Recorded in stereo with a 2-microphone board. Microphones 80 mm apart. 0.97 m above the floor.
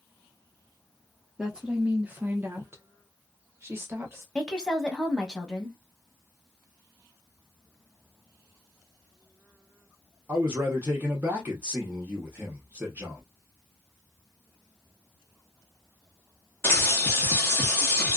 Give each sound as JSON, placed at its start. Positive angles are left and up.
{"t": 1.4, "sound": "a woman speaking", "side_deg": -10, "distance_m": 0.8}
{"t": 4.3, "sound": "a woman speaking", "side_deg": 10, "distance_m": 0.8}
{"t": 10.3, "sound": "a man speaking", "side_deg": -25, "distance_m": 0.9}
{"t": 16.6, "sound": "a bird", "side_deg": 30, "distance_m": 0.9}